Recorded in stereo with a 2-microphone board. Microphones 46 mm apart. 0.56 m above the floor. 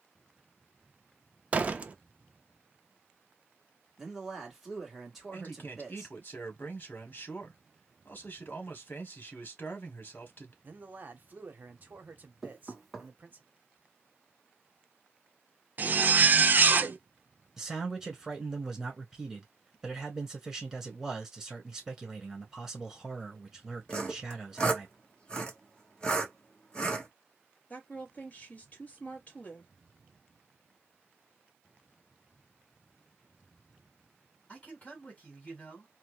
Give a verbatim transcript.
Then the lad flew at her and tore Auntie her to bits. Auntie can't eat what Sarah brings her, I'm sure. Else I should almost fancy she was starving herself to... Then the lad flew at her and tore her to bits, and the princess... The sound which had frightened them was not repeated, but it had been sufficient as it was to start me speculating on the possible horror which lurked in the shadows of life. That girl thinks she's too smart to live. I can come with you, you know.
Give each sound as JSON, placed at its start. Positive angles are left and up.
{"t": 1.5, "sound": "a door slam", "side_deg": -35, "distance_m": 0.5}
{"t": 4.0, "sound": "a man speaking", "side_deg": -10, "distance_m": 1.5}
{"t": 5.3, "sound": "a man speaking", "side_deg": 45, "distance_m": 1.6}
{"t": 10.6, "sound": "a man speaking", "side_deg": -40, "distance_m": 1.0}
{"t": 12.4, "sound": "knocking", "side_deg": -5, "distance_m": 0.8}
{"t": 15.8, "sound": "a zipper", "side_deg": -40, "distance_m": 0.5}
{"t": 17.6, "sound": "a man speaking", "side_deg": -10, "distance_m": 2.0}
{"t": 23.9, "sound": "sawing", "side_deg": 20, "distance_m": 1.0}
{"t": 27.7, "sound": "a woman speaking", "side_deg": 30, "distance_m": 3.0}
{"t": 34.5, "sound": "a man speaking", "side_deg": 30, "distance_m": 3.0}